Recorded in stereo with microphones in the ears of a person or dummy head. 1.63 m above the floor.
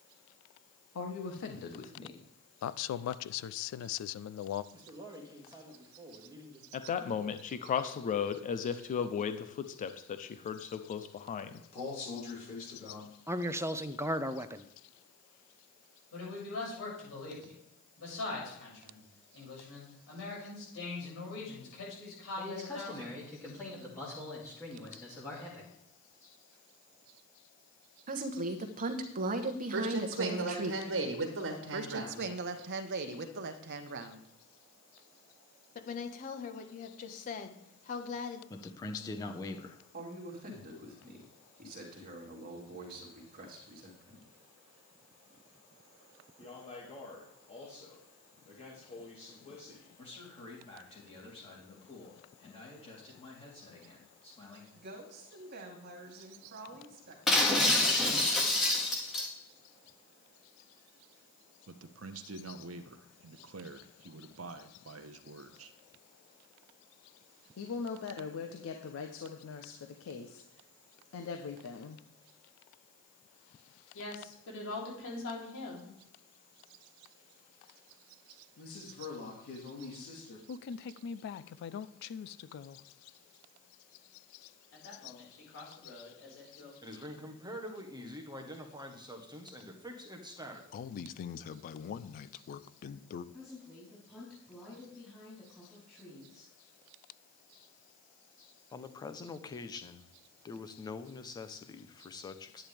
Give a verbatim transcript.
Are you offended with me? Not so much as her cynicism in the long... At that moment, she crossed the road as if to avoid the footsteps that she heard so close behind. Paul soldier faced about. Arm yourselves and guard our weapon. But it would be less work to believe me. Besides, Frenchmen, Englishmen, Americans, Danes, and Norwegians catch these copies. It is customary to complain of the bustle and strenuousness of our epic. Presently, the punt glided behind First and swing the left-hand lady with the left hand First round. and swing the left-hand lady with the left hand round. But when I tell her what you have just said, how glad it... But the prince did not waver. Are you offended with me? He said to her in a low voice of repressed resentment. Be on thy guard, also, against holy simplicity. Mercer hurried back to the other side of the pool, and I adjusted my headset again, smiling. Ghosts and vampires and crawling specters. But the prince did not waver and declared he would abide by his words. He will know better where to get the right sort of nurse for the case, and everything. Yes, but it all depends on him. Missus Verloc, his only sister. Who can take me back if I don't choose to go? At that moment, she crossed the road as if to... It has been comparatively easy to identify the substance and to fix its status. All these things have by one night's work been thorough. Presently, the punt glided behind a clump of trees. On the present occasion, there was no necessity for such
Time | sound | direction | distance
0.9 | a man speaking | 90° left | 1.6 m
2.6 | a man speaking | 85° left | 0.5 m
4.7 | a man speaking | 25° right (ahead or behind) | 2 m
6.7 | a man speaking | 40° left (ahead or behind) | 0.7 m
11.7 | a man speaking | 45° left (ahead or behind) | 6.5 m
13.3 | a man speaking | 20° right (ahead or behind) | 0.5 m
16.1 | a man speaking | 80° left | 7 m
22.4 | a man speaking | 15° left (ahead or behind) | 2.5 m
28.1 | a woman speaking | 45° right (ahead or behind) | 1.2 m
29.7 | a woman speaking | 70° right (ahead or behind) | 1.4 m
31.7 | a woman speaking | 60° right (ahead or behind) | 1.0 m
35.8 | a woman speaking | 40° left (ahead or behind) | 1.4 m
38.5 | a man speaking | 20° left (ahead or behind) | 1.1 m
39.9 | a man speaking | 45° right (ahead or behind) | 2.5 m
46.4 | a man speaking | 35° left (ahead or behind) | 2.5 m
50.0 | a man speaking | 35° left (ahead or behind) | 3.5 m
54.7 | a woman speaking | 55° right (ahead or behind) | 2.5 m
57.3 | breaking glass | centre (ahead or behind) | 1.5 m
61.7 | a man speaking | 75° right (ahead or behind) | 0.6 m
67.6 | a woman speaking | 80° left | 1.0 m
74.0 | a woman speaking | 75° left (ahead or behind) | 3.5 m
78.6 | a man speaking | 60° left (ahead or behind) | 1.9 m
80.5 | a woman speaking | 65° left (ahead or behind) | 0.6 m
84.7 | a man speaking | 80° left | 4.5 m
86.8 | a man speaking | 20° right (ahead or behind) | 1.4 m
90.7 | a man speaking | 45° left (ahead or behind) | 0.6 m
93.3 | a woman speaking | 10° left (ahead or behind) | 4 m
98.7 | a man speaking | 25° left (ahead or behind) | 0.7 m